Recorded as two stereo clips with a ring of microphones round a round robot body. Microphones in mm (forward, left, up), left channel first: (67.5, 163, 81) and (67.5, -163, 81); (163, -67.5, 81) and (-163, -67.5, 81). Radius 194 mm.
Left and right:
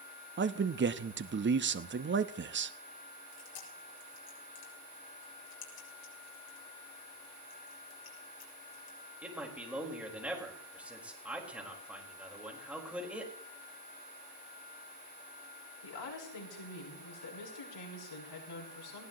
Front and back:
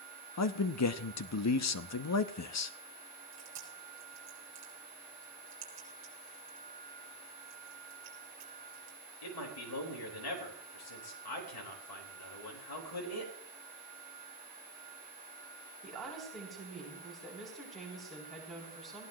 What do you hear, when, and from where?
0.4 s a man speaking: 35° right, 0.9 m
3.3 s chewing: 120° left, 4.5 m
9.2 s a man speaking: 5° right, 4 m
15.8 s a woman speaking: 90° left, 6.5 m